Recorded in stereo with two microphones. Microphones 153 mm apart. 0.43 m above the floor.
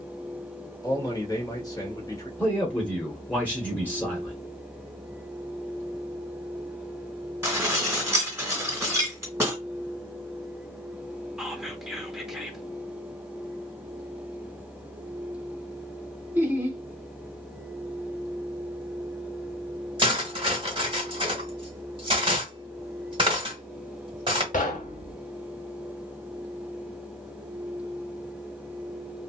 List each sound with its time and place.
0.8 s a man speaking: 25° left (ahead or behind), 1.3 m
2.4 s a man speaking: 10° left (ahead or behind), 1.2 m
7.4 s dishes clattering: 15° right (ahead or behind), 1.8 m
11.4 s whispering: centre (ahead or behind), 0.8 m
16.4 s laughter: 10° right (ahead or behind), 1.2 m
20.0 s cutlery clinking: 35° right (ahead or behind), 1.2 m
24.5 s knocking: 55° left (ahead or behind), 0.8 m